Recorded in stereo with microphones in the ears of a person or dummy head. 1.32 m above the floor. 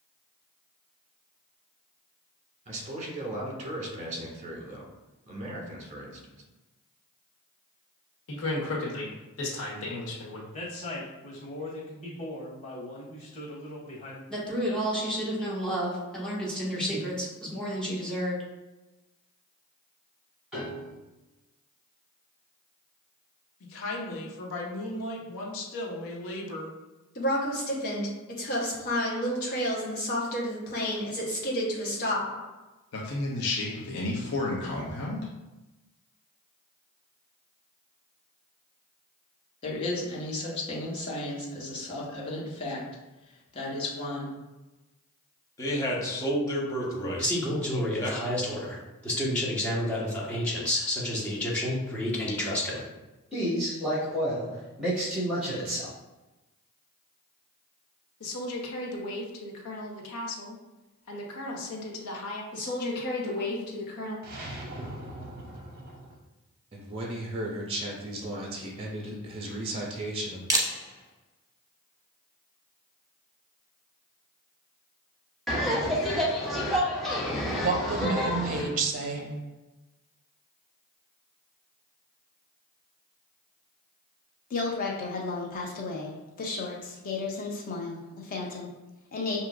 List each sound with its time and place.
2.6 s a man speaking: 40° right (ahead or behind), 1.7 m
8.3 s a man speaking: 75° left (ahead or behind), 1.4 m
10.5 s a man speaking: 40° left (ahead or behind), 1.2 m
14.3 s a woman speaking: 5° left (ahead or behind), 1.8 m
20.5 s a piano: centre (ahead or behind), 2 m
23.6 s a woman speaking: 65° left (ahead or behind), 1.1 m
27.1 s a woman speaking: 50° left (ahead or behind), 1.2 m
32.9 s a man speaking: 75° left (ahead or behind), 0.9 m
39.6 s a woman speaking: 30° left (ahead or behind), 1.5 m
45.6 s a man speaking: 15° left (ahead or behind), 1.2 m
47.2 s a man speaking: 10° left (ahead or behind), 1.4 m
53.3 s a man speaking: 5° right (ahead or behind), 1.9 m
58.2 s a woman speaking: 80° left, 1.0 m
62.5 s a woman speaking: 55° left (ahead or behind), 1.2 m
64.2 s a whoosh: 55° right (ahead or behind), 0.8 m
66.7 s a man speaking: 30° right (ahead or behind), 0.5 m
70.5 s a camera shutter: 20° right (ahead or behind), 0.7 m
75.5 s laughter: centre (ahead or behind), 0.9 m
77.6 s a woman speaking: 45° right (ahead or behind), 0.8 m
84.5 s a woman speaking: 45° left (ahead or behind), 0.8 m